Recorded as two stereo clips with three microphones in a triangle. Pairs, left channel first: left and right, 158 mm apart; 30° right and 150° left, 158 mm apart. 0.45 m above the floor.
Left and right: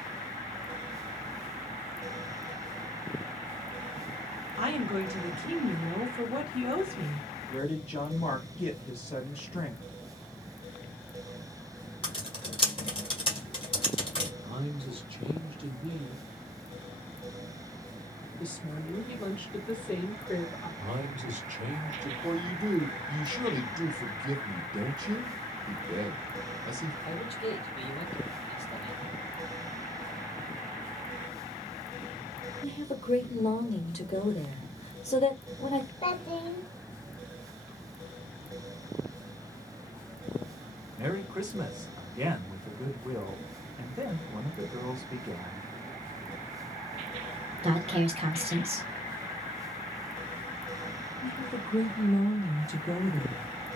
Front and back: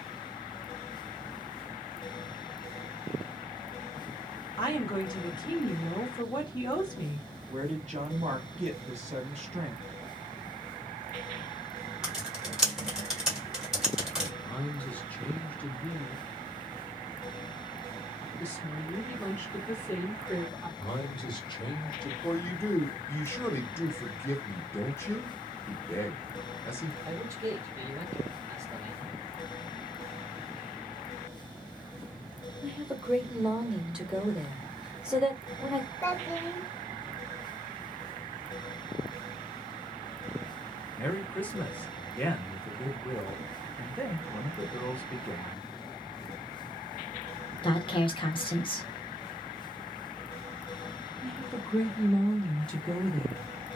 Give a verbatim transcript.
I am going to the king, you know, for what he owes me. Where did John Mark get this sudden strength? Times has changed in me. This morning we lunched at the same crib. Times has changed in what you do. You surely do forgive me, don't you? He begged. As he holds gate, I have a great longing to go there, so that when I... Daddy. Merry Christmas, again with a good will, and then one of the girls began. God cares, Constance. I have a great longing to go there,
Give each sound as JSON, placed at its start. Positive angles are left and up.
{"t": 4.6, "sound": "a woman speaking", "azimuth_deg": -75, "distance_m": 1.0}
{"t": 7.5, "sound": "a man speaking", "azimuth_deg": 125, "distance_m": 1.1}
{"t": 12.0, "sound": "typing on a keyboard", "azimuth_deg": 65, "distance_m": 1.5}
{"t": 14.4, "sound": "a man speaking", "azimuth_deg": -105, "distance_m": 1.0}
{"t": 18.4, "sound": "a woman speaking", "azimuth_deg": 30, "distance_m": 1.3}
{"t": 20.8, "sound": "a man speaking", "azimuth_deg": -85, "distance_m": 1.4}
{"t": 22.2, "sound": "a man speaking", "azimuth_deg": -85, "distance_m": 0.8}
{"t": 27.0, "sound": "a man speaking", "azimuth_deg": 95, "distance_m": 1.1}
{"t": 32.6, "sound": "a woman speaking", "azimuth_deg": 70, "distance_m": 1.3}
{"t": 36.0, "sound": "a child speaking", "azimuth_deg": 40, "distance_m": 1.1}
{"t": 41.0, "sound": "a man speaking", "azimuth_deg": -90, "distance_m": 1.0}
{"t": 47.6, "sound": "a woman speaking", "azimuth_deg": -70, "distance_m": 1.0}
{"t": 51.2, "sound": "a woman speaking", "azimuth_deg": 45, "distance_m": 0.8}